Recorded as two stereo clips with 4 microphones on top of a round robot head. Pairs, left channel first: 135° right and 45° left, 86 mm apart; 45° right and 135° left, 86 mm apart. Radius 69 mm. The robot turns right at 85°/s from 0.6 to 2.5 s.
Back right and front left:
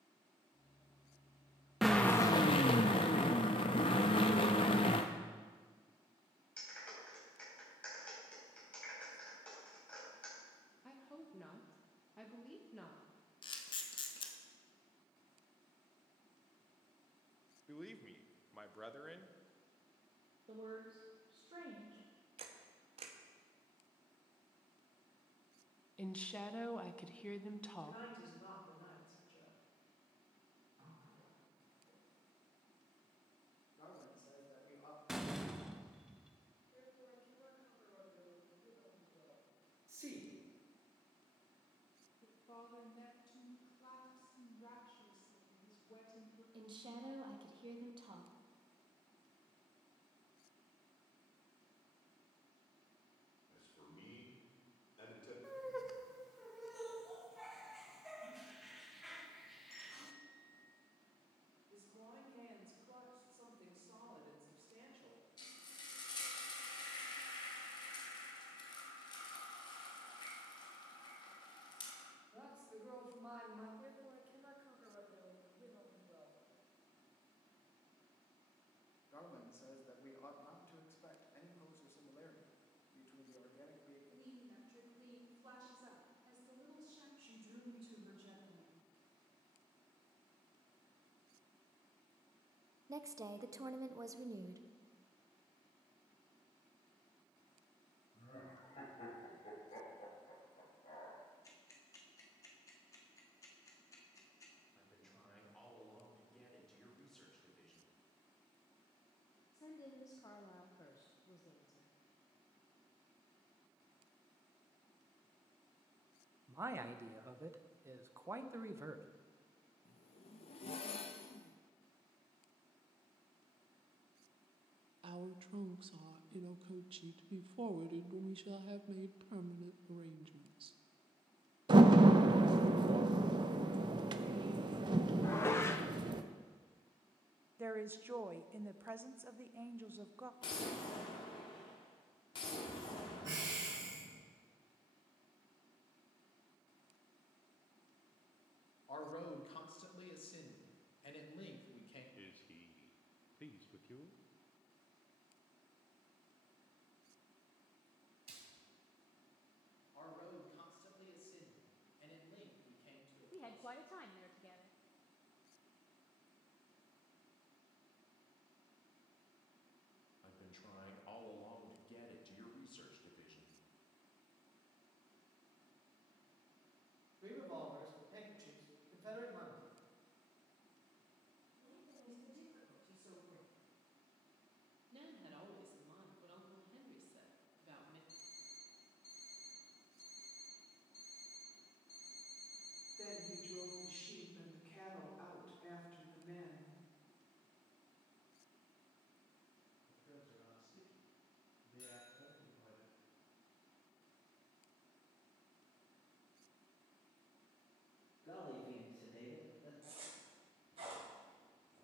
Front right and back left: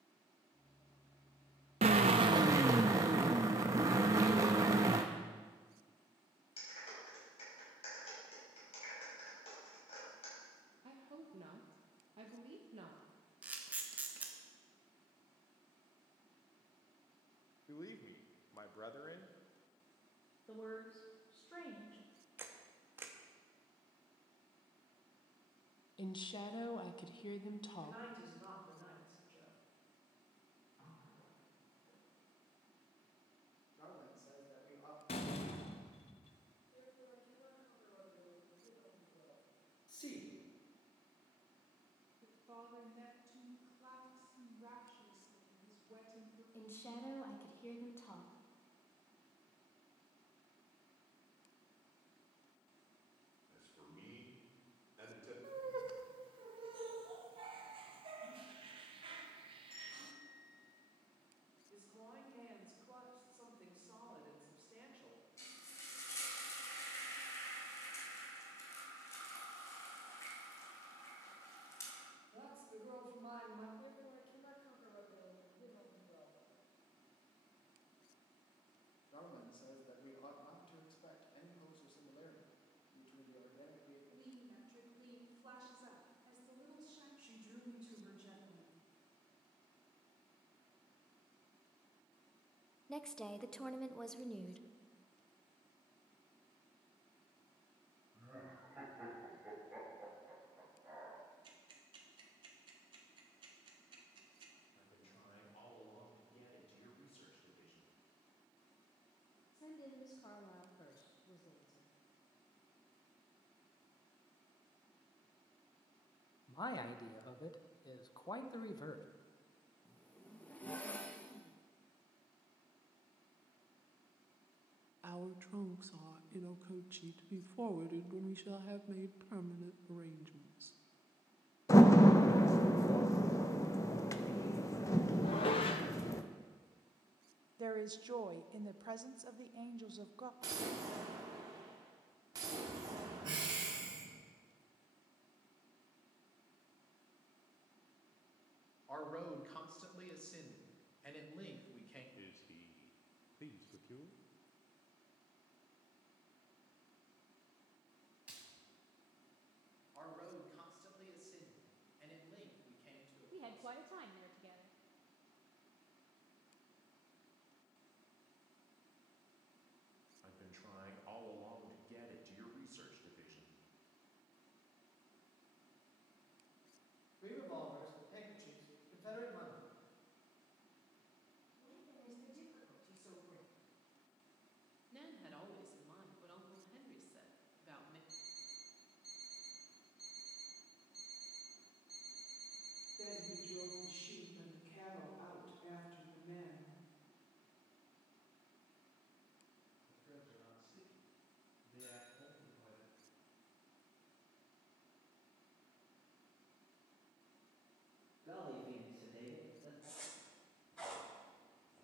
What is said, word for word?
Believe me, my brethren. The words strange. In shadow I could hear them talk. The night is not the night, Joe. Darwin says that we ought to. See. The father Neptune clasps him rapturously in his wet and in shadow I could hear them talk. As for me, and to his clawing hands clutched something solid and substantial. That's the girl from my mother. Darwin says that we ought not to expect any closer similarity between the organic being. Gleam after gleam flashes up as the little shine. She drew me to her gently. Next day, the tournament was renewed. Miss Carlisle first, was the answer. My idea of it is quite the reverse. Our trunks are in Okochi to be forwarded when we shall have made permanent arrangements. There is joy in the presence of the angels of God. Our road constantly ascending, and at length we came. Is he pleased with you? Our road constantly ascending, and at length we came to. We had quite a time there together. Trying all along to get it to your research division. Three revolvers, handkerchiefs, Confederate money. When is the difficulty so great? Ned had always in mind what Uncle Henry said about me. Then he drove the sheep and the cattle out after the men. Golly, being sedated.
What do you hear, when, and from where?
1.8 s a drill: 130° left, 0.5 m; by 5.0 s 170° right, 0.5 m
6.6 s a clap: 60° right, 4.5 m
10.8 s a woman speaking: 140° left, 0.9 m
13.4 s a camera shutter: 155° right, 1.2 m
17.7 s a man speaking: 50° right, 0.9 m
20.5 s a woman speaking: 25° left, 1.7 m
22.4 s a camera shutter: 65° left, 0.9 m
26.0 s a woman speaking: 60° right, 0.8 m
27.8 s a woman speaking: 155° right, 5.5 m
30.8 s a running tap: 15° left, 5.5 m
33.8 s a man speaking: 100° right, 3 m
35.1 s a door slam: 40° right, 0.7 m
36.7 s a man speaking: 65° right, 5 m
39.9 s a man speaking: 10° right, 3 m
42.2 s a woman speaking: 170° right, 2 m
46.5 s a woman speaking: 15° left, 1.6 m
53.5 s a man speaking: 165° right, 4 m
55.4 s laughter: 135° left, 1.4 m
59.7 s a bell: 75° right, 5 m
61.7 s a woman speaking: 60° left, 3 m
65.4 s frying: 105° right, 2 m
72.3 s a woman speaking: 120° left, 3 m
73.8 s a man speaking: 25° right, 2.5 m
79.1 s a man speaking: 75° right, 1.9 m
84.1 s a woman speaking: 90° left, 2.5 m
87.2 s a woman speaking: 55° left, 5 m
92.9 s a woman speaking: 35° left, 0.8 m
98.1 s laughter: 145° right, 5 m
101.4 s ticking: 170° left, 1.6 m
104.8 s a man speaking: 50° right, 3.5 m
109.5 s a woman speaking: 85° right, 1.0 m
116.5 s a man speaking: 10° right, 0.8 m
119.8 s a zipper: 120° right, 0.6 m
125.0 s a woman speaking: 70° left, 0.5 m
131.7 s a door slam: 10° left, 0.6 m
135.2 s dishes clattering: 75° right, 0.6 m
137.6 s a woman speaking: 110° left, 0.6 m
140.4 s an explosion: 175° right, 1.2 m
143.2 s breathing: 95° left, 3 m
148.9 s a man speaking: 125° right, 1.4 m
152.2 s a man speaking: 75° right, 0.6 m
158.3 s a splash: 60° left, 1.8 m
159.9 s a man speaking: 140° right, 2 m
163.3 s a woman speaking: 155° left, 0.6 m
170.2 s a man speaking: 165° right, 1.4 m
177.2 s a man speaking: straight ahead, 3.5 m
181.6 s a woman speaking: 35° left, 2.5 m
184.9 s a woman speaking: 50° left, 2.5 m
188.1 s an alarm clock: 145° right, 6.5 m
193.0 s a woman speaking: 60° right, 3.5 m
199.9 s a man speaking: 175° right, 4.5 m
201.8 s a buzzer: 95° right, 4 m
208.2 s a man speaking: 175° right, 3 m
209.8 s a zipper: 35° left, 3 m